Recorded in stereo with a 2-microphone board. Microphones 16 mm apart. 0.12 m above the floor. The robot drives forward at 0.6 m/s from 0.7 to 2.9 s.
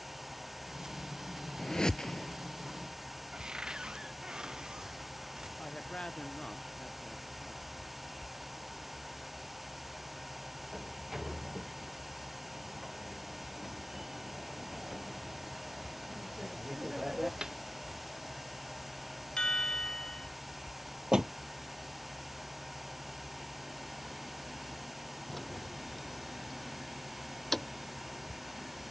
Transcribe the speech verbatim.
I had rather not have that happen.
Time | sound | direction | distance
1.6 | a whoosh | 65° left (ahead or behind) | ?
3.3 | a cupboard door | 85° right | ?
5.6 | a woman speaking | 80° left | ?
10.7 | a sliding door | 15° right (ahead or behind) | ?
17.4 | a snare drum | 70° right (ahead or behind) | ?
19.4 | a chime | 75° left (ahead or behind) | ?
21.1 | a door slam | 65° right (ahead or behind) | ?
25.3 | keys jangling | 15° left (ahead or behind) | ?